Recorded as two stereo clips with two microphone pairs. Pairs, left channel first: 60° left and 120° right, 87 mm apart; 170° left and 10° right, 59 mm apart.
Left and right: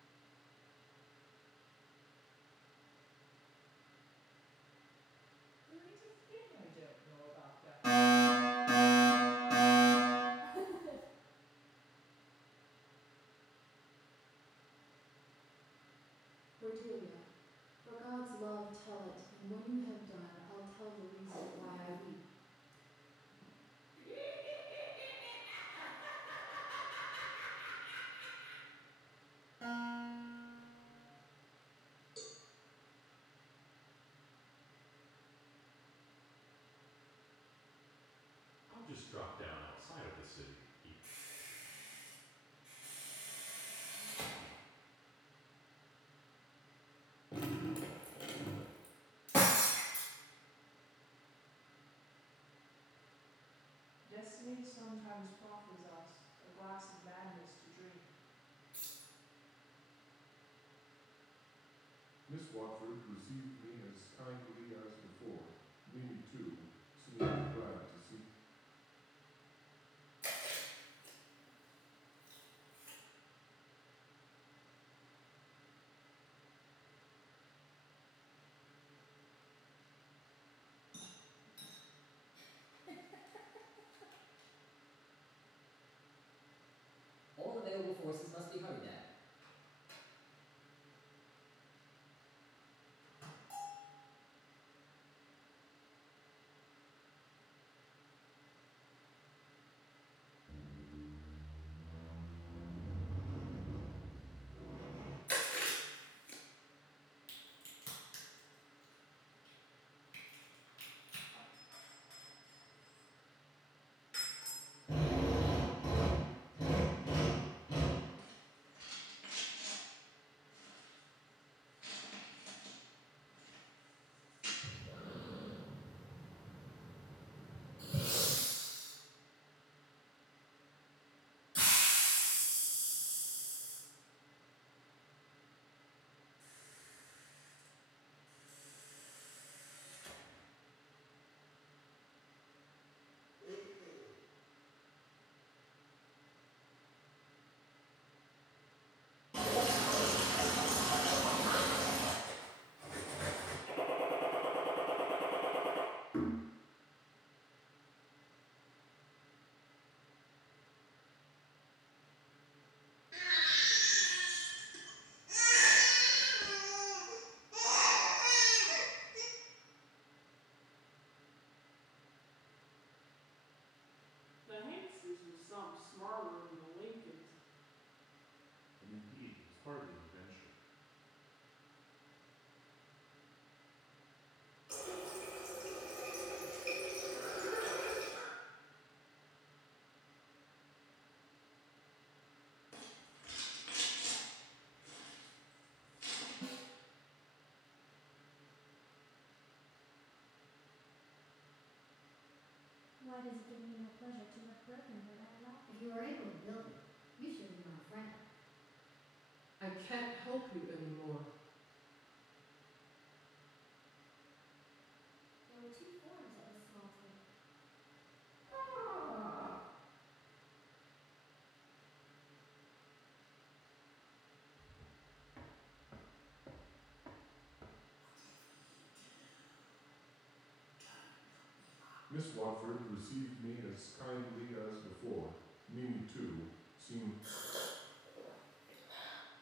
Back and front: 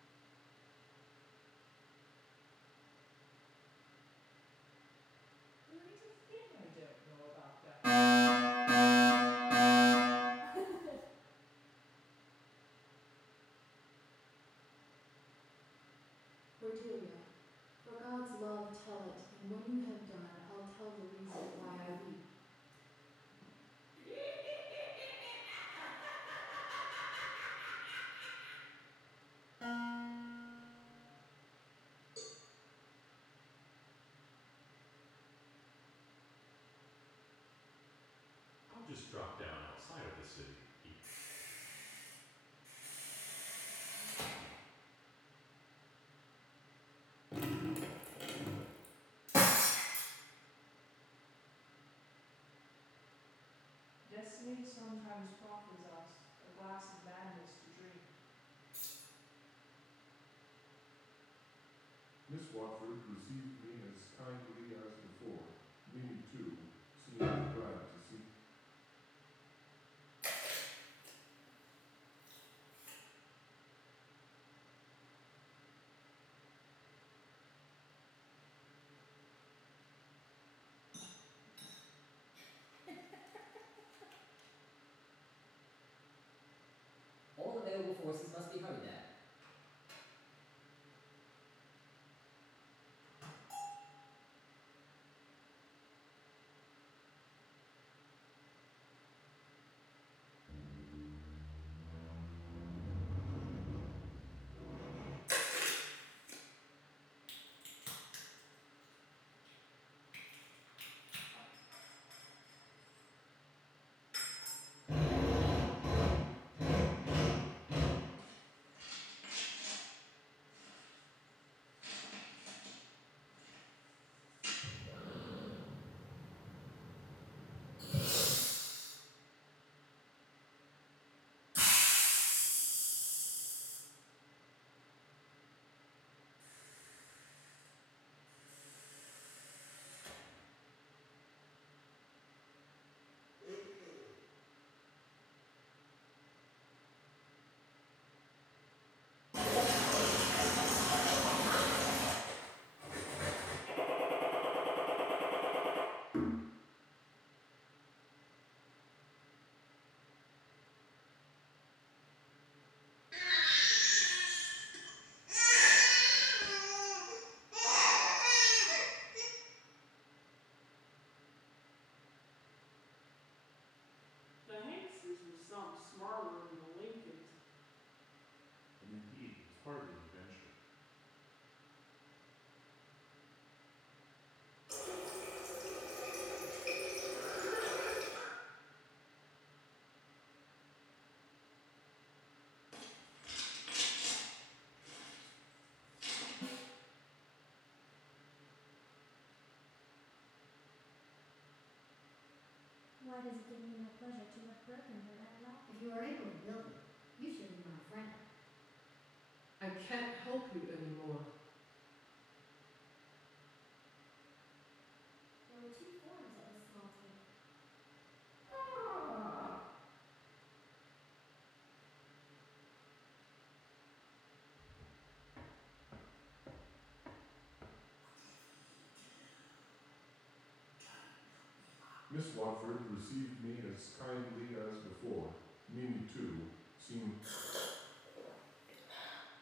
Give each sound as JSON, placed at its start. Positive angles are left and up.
{"t": 5.7, "sound": "a woman speaking", "azimuth_deg": -20, "distance_m": 1.2}
{"t": 7.8, "sound": "a fire alarm", "azimuth_deg": 5, "distance_m": 2.0}
{"t": 10.4, "sound": "laughter", "azimuth_deg": -170, "distance_m": 1.1}
{"t": 16.6, "sound": "a woman speaking", "azimuth_deg": 105, "distance_m": 1.2}
{"t": 21.2, "sound": "tape being pulled", "azimuth_deg": -130, "distance_m": 0.7}
{"t": 24.0, "sound": "laughter", "azimuth_deg": 80, "distance_m": 1.1}
{"t": 29.6, "sound": "a guitar", "azimuth_deg": -70, "distance_m": 0.8}
{"t": 32.2, "sound": "a cowbell", "azimuth_deg": -25, "distance_m": 0.7}
{"t": 38.7, "sound": "a man speaking", "azimuth_deg": 90, "distance_m": 1.1}
{"t": 41.0, "sound": "a squeak", "azimuth_deg": -40, "distance_m": 0.7}
{"t": 47.3, "sound": "dripping", "azimuth_deg": 80, "distance_m": 0.6}
{"t": 49.3, "sound": "breaking glass", "azimuth_deg": 0, "distance_m": 1.5}
{"t": 54.0, "sound": "a woman speaking", "azimuth_deg": -60, "distance_m": 1.6}
{"t": 58.7, "sound": "keys jangling", "azimuth_deg": -10, "distance_m": 1.2}
{"t": 62.3, "sound": "a man speaking", "azimuth_deg": -5, "distance_m": 1.7}
{"t": 67.2, "sound": "a piano", "azimuth_deg": -20, "distance_m": 1.6}
{"t": 70.2, "sound": "chewing", "azimuth_deg": -65, "distance_m": 0.8}
{"t": 80.9, "sound": "a rattle", "azimuth_deg": 105, "distance_m": 1.1}
{"t": 82.3, "sound": "a giggle", "azimuth_deg": 75, "distance_m": 0.7}
{"t": 87.4, "sound": "a man speaking", "azimuth_deg": 20, "distance_m": 1.8}
{"t": 89.4, "sound": "a microwave", "azimuth_deg": 40, "distance_m": 1.2}
{"t": 93.5, "sound": "a bell", "azimuth_deg": 0, "distance_m": 1.1}
{"t": 100.5, "sound": "a squeak", "azimuth_deg": -60, "distance_m": 0.6}
{"t": 105.3, "sound": "chewing", "azimuth_deg": -5, "distance_m": 0.6}
{"t": 107.3, "sound": "a crack", "azimuth_deg": 55, "distance_m": 1.3}
{"t": 111.3, "sound": "a doorbell", "azimuth_deg": 130, "distance_m": 1.7}
{"t": 114.9, "sound": "a drill", "azimuth_deg": 55, "distance_m": 1.1}
{"t": 118.2, "sound": "a rattle", "azimuth_deg": -45, "distance_m": 1.3}
{"t": 124.6, "sound": "breathing", "azimuth_deg": 15, "distance_m": 2.0}
{"t": 127.8, "sound": "laughter", "azimuth_deg": -120, "distance_m": 1.6}
{"t": 131.6, "sound": "a hiss", "azimuth_deg": -5, "distance_m": 1.0}
{"t": 136.4, "sound": "a squeak", "azimuth_deg": -25, "distance_m": 0.5}
{"t": 143.4, "sound": "a blender", "azimuth_deg": -55, "distance_m": 1.8}
{"t": 149.3, "sound": "dripping", "azimuth_deg": -20, "distance_m": 0.9}
{"t": 152.2, "sound": "cutlery clinking", "azimuth_deg": -30, "distance_m": 1.9}
{"t": 153.7, "sound": "a gunshot", "azimuth_deg": 80, "distance_m": 1.4}
{"t": 156.1, "sound": "knocking", "azimuth_deg": 65, "distance_m": 1.1}
{"t": 163.1, "sound": "a baby crying", "azimuth_deg": -80, "distance_m": 0.9}
{"t": 174.5, "sound": "a woman speaking", "azimuth_deg": -125, "distance_m": 1.4}
{"t": 178.8, "sound": "a man speaking", "azimuth_deg": -90, "distance_m": 1.4}
{"t": 184.7, "sound": "a running tap", "azimuth_deg": -65, "distance_m": 0.7}
{"t": 187.1, "sound": "a cough", "azimuth_deg": -60, "distance_m": 1.5}
{"t": 192.7, "sound": "a rattle", "azimuth_deg": 70, "distance_m": 0.9}
{"t": 196.4, "sound": "a snare drum", "azimuth_deg": 175, "distance_m": 0.7}
{"t": 203.0, "sound": "a woman speaking", "azimuth_deg": 100, "distance_m": 1.8}
{"t": 205.7, "sound": "a woman speaking", "azimuth_deg": 45, "distance_m": 1.1}
{"t": 209.6, "sound": "a woman speaking", "azimuth_deg": -75, "distance_m": 1.6}
{"t": 215.5, "sound": "a woman speaking", "azimuth_deg": -10, "distance_m": 1.2}
{"t": 218.5, "sound": "a squeak", "azimuth_deg": -85, "distance_m": 0.6}
{"t": 224.6, "sound": "footsteps", "azimuth_deg": -30, "distance_m": 1.7}
{"t": 228.0, "sound": "whispering", "azimuth_deg": -25, "distance_m": 1.6}
{"t": 232.1, "sound": "a man speaking", "azimuth_deg": -35, "distance_m": 1.5}
{"t": 237.2, "sound": "a gasp", "azimuth_deg": -115, "distance_m": 0.9}